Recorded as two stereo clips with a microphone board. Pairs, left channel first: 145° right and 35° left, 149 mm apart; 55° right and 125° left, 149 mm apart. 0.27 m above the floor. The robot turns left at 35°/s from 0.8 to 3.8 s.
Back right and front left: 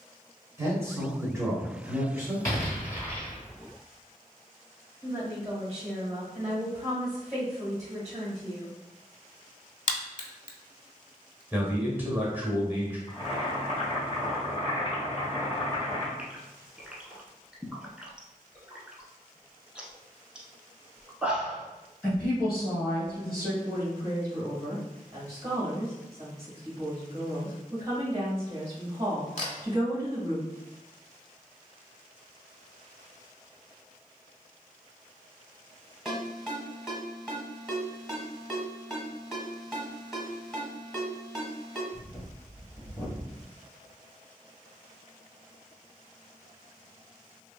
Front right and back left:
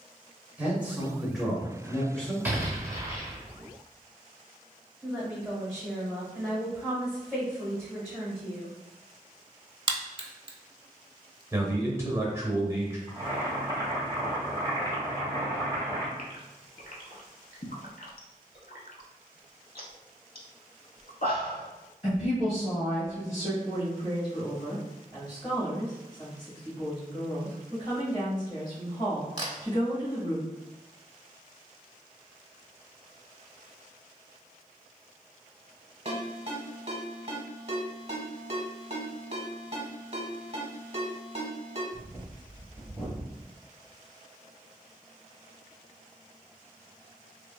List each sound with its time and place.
0.6 s a man speaking: 60° left, 0.9 m; by 2.4 s 5° left, 0.9 m
2.5 s an explosion: straight behind, 0.9 m; by 3.4 s 145° left, 0.9 m
5.0 s a woman speaking: 35° left, 1.1 m
9.9 s a crack: straight behind, 0.5 m
11.5 s a man speaking: 90° left, 0.9 m
13.1 s boiling: 110° right, 1.7 m
16.2 s a gasp: 50° right, 0.6 m
22.0 s a woman speaking: 55° right, 1.3 m
23.6 s a woman speaking: 20° right, 1.6 m
29.4 s a camera shutter: 175° right, 0.7 m
36.0 s a ringtone: 120° left, 1.1 m
41.9 s breathing: 10° right, 1.6 m